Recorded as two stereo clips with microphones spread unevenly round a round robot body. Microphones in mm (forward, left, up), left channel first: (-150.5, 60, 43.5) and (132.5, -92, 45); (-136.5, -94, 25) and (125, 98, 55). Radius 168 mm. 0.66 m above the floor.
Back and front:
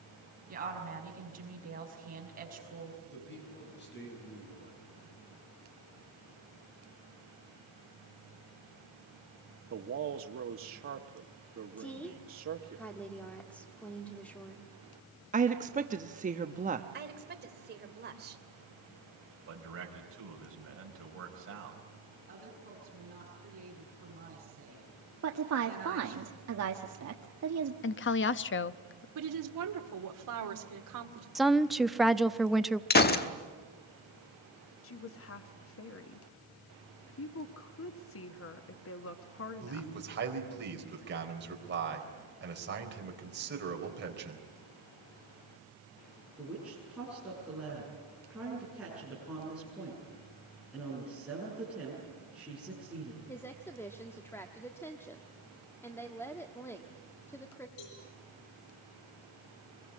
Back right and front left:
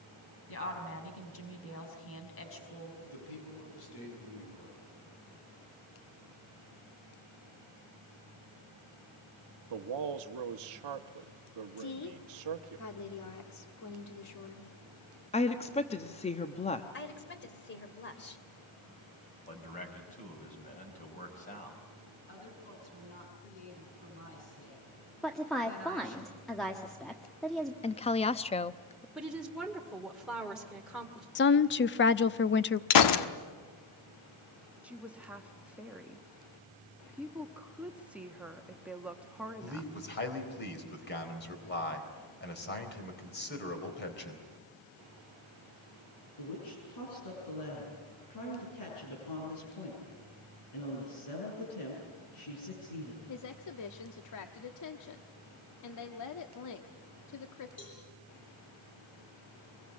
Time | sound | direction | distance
0.5 | a woman speaking | 95° right | 5.5 m
3.0 | a man speaking | 150° right | 8.5 m
9.7 | a man speaking | 20° left | 0.9 m
11.8 | a woman speaking | 125° right | 2.5 m
15.3 | a woman speaking | 85° right | 1.0 m
16.9 | a woman speaking | 90° right | 2.5 m
19.5 | a man speaking | 75° right | 5 m
22.3 | a woman speaking | 90° right | 7 m
25.2 | a woman speaking | 60° right | 1.2 m
27.8 | a woman speaking | 165° left | 0.6 m
29.1 | a woman speaking | 55° right | 1.8 m
31.4 | a woman speaking | 120° right | 0.7 m
32.9 | a gunshot | 150° right | 1.2 m
34.8 | a woman speaking | 125° left | 1.1 m
39.6 | a man speaking | 85° right | 4 m
46.4 | a woman speaking | 115° right | 7 m
53.3 | a woman speaking | 125° right | 1.2 m
57.8 | a cowbell | 160° left | 9.5 m